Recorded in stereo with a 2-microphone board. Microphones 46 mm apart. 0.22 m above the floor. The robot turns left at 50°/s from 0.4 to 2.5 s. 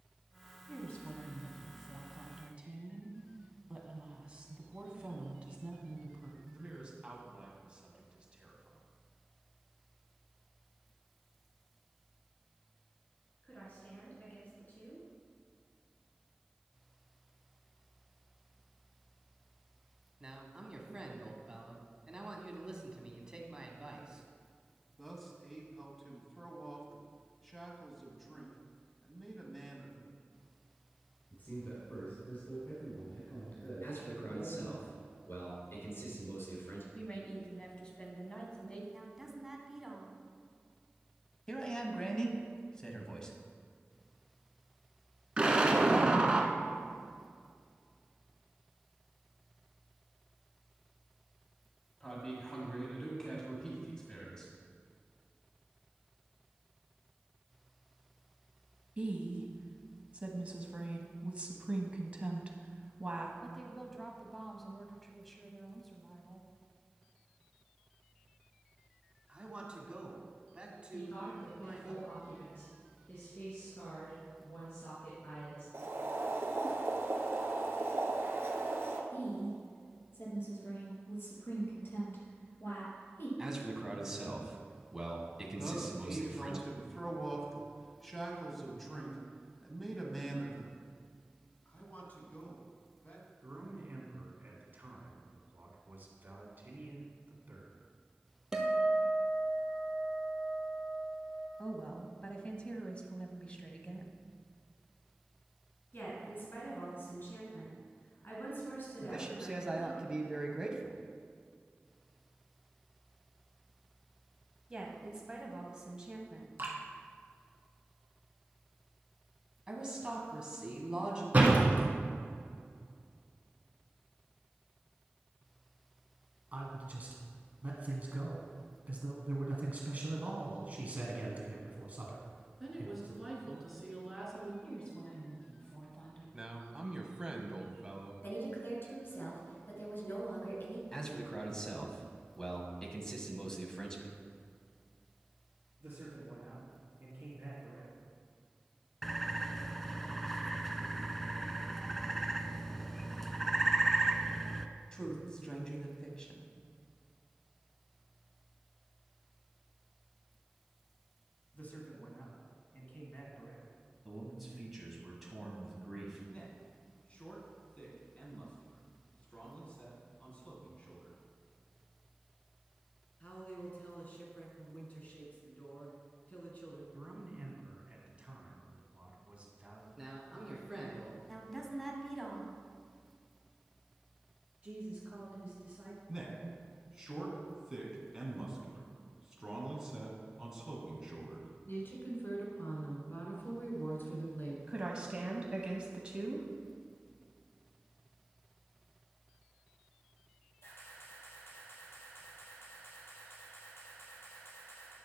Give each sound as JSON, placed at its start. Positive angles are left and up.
{"t": 0.7, "sound": "a woman speaking", "azimuth_deg": 50, "distance_m": 1.6}
{"t": 6.5, "sound": "a man speaking", "side_deg": -25, "distance_m": 1.5}
{"t": 13.4, "sound": "a woman speaking", "side_deg": 40, "distance_m": 2.0}
{"t": 20.2, "sound": "a man speaking", "side_deg": -15, "distance_m": 1.2}
{"t": 25.0, "sound": "a man speaking", "side_deg": 0, "distance_m": 1.0}
{"t": 31.3, "sound": "a man speaking", "side_deg": 45, "distance_m": 2.0}
{"t": 33.8, "sound": "a man speaking", "side_deg": 65, "distance_m": 2.5}
{"t": 36.9, "sound": "a woman speaking", "side_deg": 25, "distance_m": 1.8}
{"t": 38.9, "sound": "a woman speaking", "side_deg": -5, "distance_m": 1.2}
{"t": 41.5, "sound": "a man speaking", "side_deg": 15, "distance_m": 1.0}
{"t": 45.4, "sound": "an explosion", "side_deg": -25, "distance_m": 1.0}
{"t": 52.0, "sound": "a man speaking", "side_deg": 15, "distance_m": 1.6}
{"t": 59.0, "sound": "a woman speaking", "side_deg": -30, "distance_m": 1.1}
{"t": 63.4, "sound": "a woman speaking", "side_deg": 5, "distance_m": 1.0}
{"t": 69.3, "sound": "a man speaking", "side_deg": -25, "distance_m": 1.4}
{"t": 70.9, "sound": "a woman speaking", "side_deg": 60, "distance_m": 2.5}
{"t": 75.7, "sound": "boiling", "side_deg": -70, "distance_m": 1.2}
{"t": 79.1, "sound": "a woman speaking", "side_deg": 60, "distance_m": 3.5}
{"t": 83.4, "sound": "a man speaking", "side_deg": -15, "distance_m": 1.4}
{"t": 85.6, "sound": "a man speaking", "side_deg": 5, "distance_m": 1.6}
{"t": 91.7, "sound": "a man speaking", "side_deg": 40, "distance_m": 1.9}
{"t": 93.4, "sound": "a man speaking", "side_deg": -45, "distance_m": 1.9}
{"t": 98.5, "sound": "a guitar", "side_deg": -15, "distance_m": 1.2}
{"t": 101.6, "sound": "a woman speaking", "side_deg": 25, "distance_m": 1.0}
{"t": 105.9, "sound": "a woman speaking", "side_deg": 55, "distance_m": 2.5}
{"t": 109.0, "sound": "a man speaking", "side_deg": -15, "distance_m": 1.0}
{"t": 114.7, "sound": "a woman speaking", "side_deg": -20, "distance_m": 1.0}
{"t": 116.6, "sound": "dripping", "side_deg": -50, "distance_m": 1.7}
{"t": 119.7, "sound": "a woman speaking", "side_deg": -20, "distance_m": 1.4}
{"t": 121.3, "sound": "a door slam", "side_deg": -40, "distance_m": 1.9}
{"t": 126.5, "sound": "a man speaking", "side_deg": -35, "distance_m": 1.6}
{"t": 132.6, "sound": "a woman speaking", "side_deg": 0, "distance_m": 3.0}
{"t": 134.6, "sound": "a woman speaking", "side_deg": 25, "distance_m": 1.4}
{"t": 136.3, "sound": "a man speaking", "side_deg": -20, "distance_m": 0.9}
{"t": 138.2, "sound": "a woman speaking", "side_deg": 55, "distance_m": 2.5}
{"t": 140.9, "sound": "a man speaking", "side_deg": 15, "distance_m": 1.3}
{"t": 145.8, "sound": "a man speaking", "side_deg": -40, "distance_m": 3.0}
{"t": 149.0, "sound": "a bird", "side_deg": 5, "distance_m": 0.5}
{"t": 154.9, "sound": "a woman speaking", "side_deg": 20, "distance_m": 1.2}
{"t": 161.5, "sound": "a man speaking", "side_deg": 40, "distance_m": 1.8}
{"t": 164.1, "sound": "a man speaking", "side_deg": -5, "distance_m": 1.6}
{"t": 166.3, "sound": "a man speaking", "side_deg": 30, "distance_m": 2.5}
{"t": 173.2, "sound": "a man speaking", "side_deg": 35, "distance_m": 2.5}
{"t": 176.9, "sound": "a man speaking", "side_deg": -25, "distance_m": 1.7}
{"t": 180.0, "sound": "a man speaking", "side_deg": -10, "distance_m": 3.0}
{"t": 181.3, "sound": "a woman speaking", "side_deg": 5, "distance_m": 1.4}
{"t": 184.6, "sound": "a woman speaking", "side_deg": -30, "distance_m": 2.5}
{"t": 186.1, "sound": "a man speaking", "side_deg": -15, "distance_m": 2.0}
{"t": 191.7, "sound": "a woman speaking", "side_deg": 50, "distance_m": 1.9}
{"t": 194.7, "sound": "a woman speaking", "side_deg": -25, "distance_m": 1.1}
{"t": 200.6, "sound": "a camera shutter", "side_deg": 75, "distance_m": 3.5}